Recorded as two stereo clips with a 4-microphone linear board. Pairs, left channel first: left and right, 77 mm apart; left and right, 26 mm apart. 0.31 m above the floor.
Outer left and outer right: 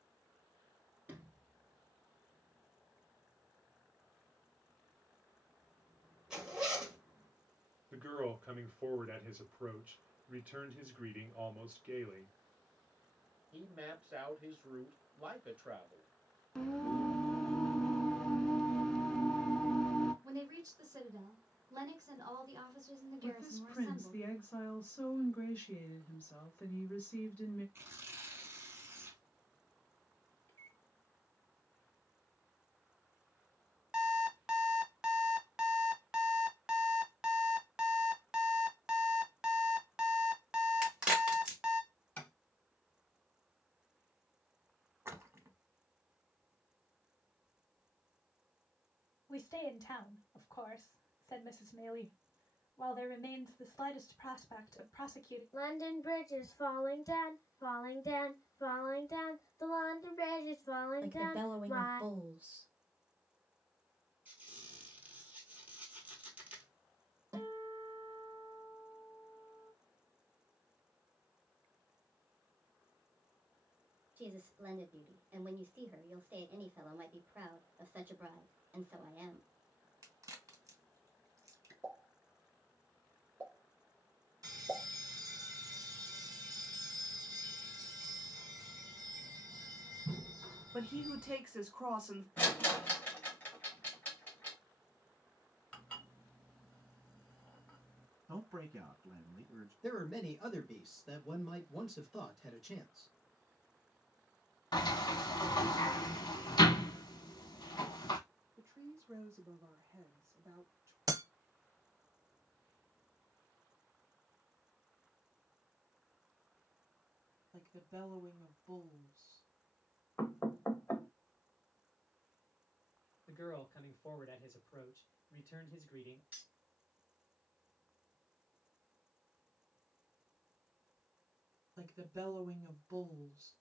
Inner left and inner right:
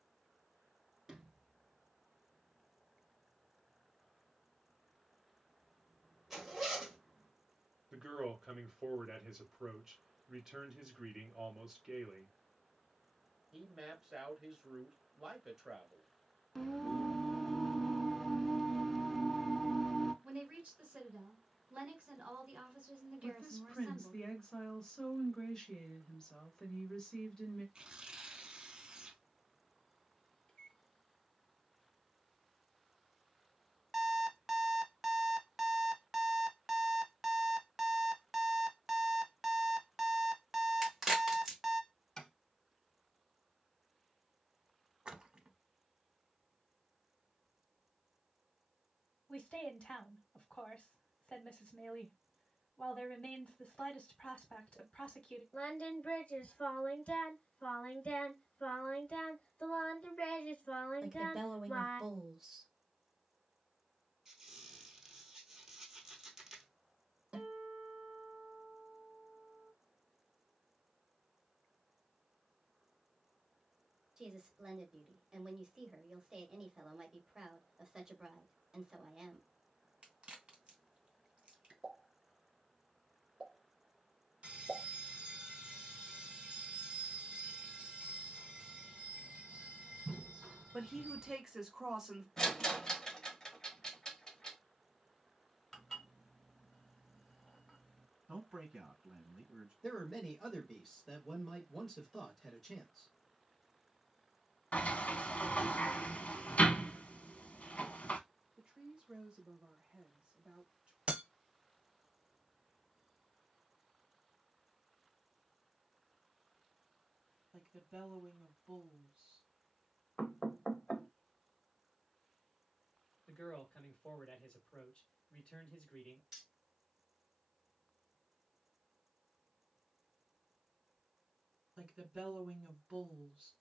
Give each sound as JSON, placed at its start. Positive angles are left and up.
{"t": 1.1, "sound": "a sliding door", "side_deg": -25, "distance_m": 1.1}
{"t": 6.3, "sound": "a zipper", "side_deg": -10, "distance_m": 1.1}
{"t": 7.9, "sound": "a man speaking", "side_deg": -20, "distance_m": 1.1}
{"t": 13.5, "sound": "a man speaking", "side_deg": -20, "distance_m": 1.1}
{"t": 16.6, "sound": "singing", "side_deg": 10, "distance_m": 0.5}
{"t": 20.2, "sound": "a woman speaking", "side_deg": -55, "distance_m": 1.7}
{"t": 23.2, "sound": "a woman speaking", "side_deg": 20, "distance_m": 0.9}
{"t": 27.8, "sound": "tearing paper", "side_deg": -35, "distance_m": 0.5}
{"t": 30.5, "sound": "a microwave", "side_deg": 30, "distance_m": 1.1}
{"t": 33.9, "sound": "an alarm clock", "side_deg": -10, "distance_m": 0.6}
{"t": 40.8, "sound": "a crack", "side_deg": -15, "distance_m": 1.3}
{"t": 42.2, "sound": "tapping", "side_deg": 15, "distance_m": 1.0}
{"t": 45.0, "sound": "a splash", "side_deg": -35, "distance_m": 0.7}
{"t": 49.3, "sound": "a woman speaking", "side_deg": 50, "distance_m": 1.4}
{"t": 55.5, "sound": "singing", "side_deg": 55, "distance_m": 0.7}
{"t": 61.0, "sound": "a woman speaking", "side_deg": -20, "distance_m": 0.9}
{"t": 64.2, "sound": "a squeak", "side_deg": -20, "distance_m": 1.2}
{"t": 67.3, "sound": "a guitar", "side_deg": -45, "distance_m": 1.0}
{"t": 74.2, "sound": "a woman speaking", "side_deg": -25, "distance_m": 1.1}
{"t": 80.0, "sound": "a crack", "side_deg": -45, "distance_m": 2.0}
{"t": 81.8, "sound": "a pop", "side_deg": -30, "distance_m": 1.2}
{"t": 84.4, "sound": "a bell", "side_deg": -55, "distance_m": 1.7}
{"t": 90.7, "sound": "a woman speaking", "side_deg": -15, "distance_m": 0.9}
{"t": 92.4, "sound": "a rattle", "side_deg": 20, "distance_m": 0.9}
{"t": 95.7, "sound": "dishes clattering", "side_deg": 15, "distance_m": 1.1}
{"t": 98.3, "sound": "a man speaking", "side_deg": -45, "distance_m": 2.0}
{"t": 99.8, "sound": "a man speaking", "side_deg": 0, "distance_m": 1.0}
{"t": 104.7, "sound": "a sliding door", "side_deg": 70, "distance_m": 0.5}
{"t": 108.6, "sound": "a woman speaking", "side_deg": -40, "distance_m": 1.1}
{"t": 111.1, "sound": "breaking glass", "side_deg": -55, "distance_m": 0.6}
{"t": 117.5, "sound": "a woman speaking", "side_deg": -40, "distance_m": 2.0}
{"t": 120.2, "sound": "knocking", "side_deg": 35, "distance_m": 0.6}
{"t": 123.3, "sound": "a man speaking", "side_deg": 30, "distance_m": 1.0}
{"t": 126.3, "sound": "keys jangling", "side_deg": -20, "distance_m": 1.6}
{"t": 131.8, "sound": "a woman speaking", "side_deg": -40, "distance_m": 1.9}